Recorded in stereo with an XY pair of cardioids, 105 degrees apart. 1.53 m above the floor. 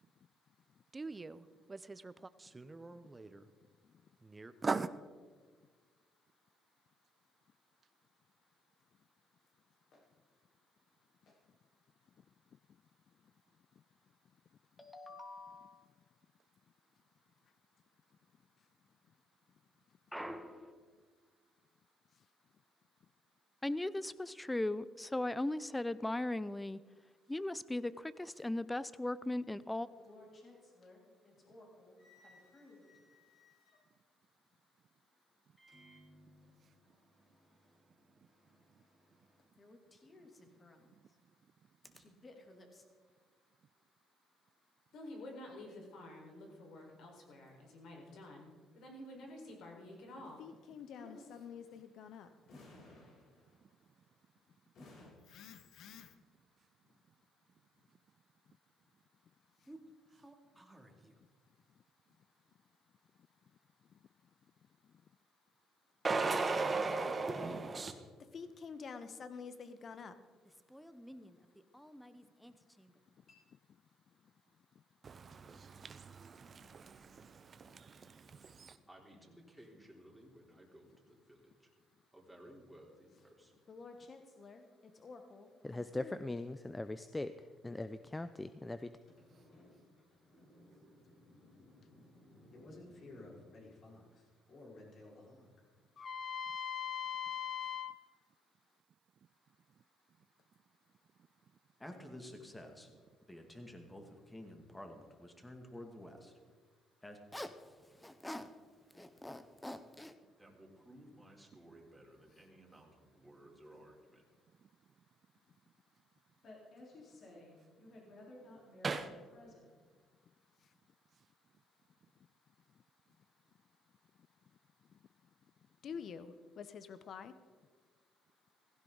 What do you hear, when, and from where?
0.9 s a woman speaking: 25° right, 0.6 m
2.4 s a man speaking: 20° right, 0.9 m
4.6 s writing: 25° right, 0.5 m
9.9 s footsteps: 65° left, 7.5 m
14.8 s a ringtone: 10° left, 1.6 m
20.1 s a clunk: 5° right, 1.1 m
23.6 s a woman speaking: 10° left, 0.5 m
30.0 s a woman speaking: 40° left, 7.5 m
32.0 s a flute: 50° left, 7.5 m
35.6 s a microwave: straight ahead, 3.5 m
39.6 s a woman speaking: 25° left, 3 m
41.8 s a finger snap: 10° left, 1.5 m
44.9 s a woman speaking: 70° left, 4.5 m
50.2 s a woman speaking: 70° left, 0.7 m
52.5 s an explosion: 70° left, 7.5 m
55.2 s a phone buzzing: 70° left, 1.0 m
59.7 s a man speaking: 5° right, 2.5 m
66.0 s a drill: 30° right, 1.3 m
68.2 s a woman speaking: 40° left, 1.2 m
70.5 s a woman speaking: straight ahead, 1.1 m
73.3 s a clink: 40° left, 8.5 m
75.0 s a bird: 40° right, 0.7 m
78.9 s a man speaking: 5° right, 3.5 m
83.7 s a woman speaking: 35° left, 1.2 m
85.6 s a man speaking: 10° left, 0.5 m
89.1 s a sliding door: 45° left, 4.5 m
92.5 s a man speaking: 50° left, 5 m
96.0 s a trumpet: 45° left, 1.0 m
101.8 s a man speaking: 10° left, 2.5 m
107.3 s a zipper: 5° left, 0.8 m
110.4 s a man speaking: 10° right, 3.5 m
116.4 s a woman speaking: 50° left, 4 m
118.8 s hammering: 35° right, 0.9 m
125.8 s a woman speaking: 55° left, 0.8 m